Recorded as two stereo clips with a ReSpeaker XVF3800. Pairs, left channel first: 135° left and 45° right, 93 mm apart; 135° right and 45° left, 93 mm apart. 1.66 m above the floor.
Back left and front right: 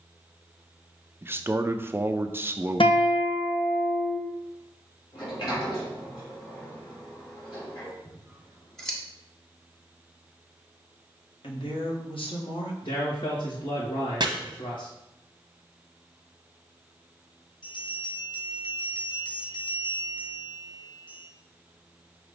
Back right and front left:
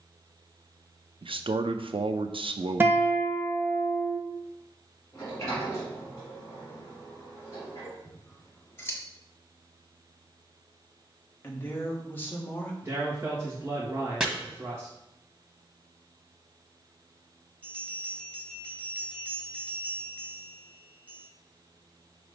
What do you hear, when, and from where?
1.2 s a man speaking: 20° left, 0.5 m
2.8 s a guitar: 110° left, 1.3 m
5.1 s a sliding door: 170° left, 3.5 m
8.1 s scissors: 145° right, 1.2 m
11.4 s a woman speaking: 155° left, 1.4 m
12.8 s a man speaking: 110° left, 1.5 m
14.2 s chopping: 35° right, 0.9 m
17.6 s a bell: 155° left, 2.5 m